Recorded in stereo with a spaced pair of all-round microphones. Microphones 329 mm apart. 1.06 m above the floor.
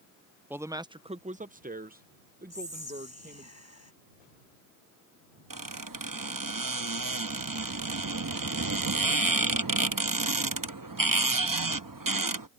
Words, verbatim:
While the master cook was upstairs, the golden bird came again.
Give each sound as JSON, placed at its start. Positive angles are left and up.
{"t": 0.5, "sound": "a man speaking", "side_deg": -5}
{"t": 2.5, "sound": "whispering", "side_deg": 50}
{"t": 5.5, "sound": "a squeak", "side_deg": -75}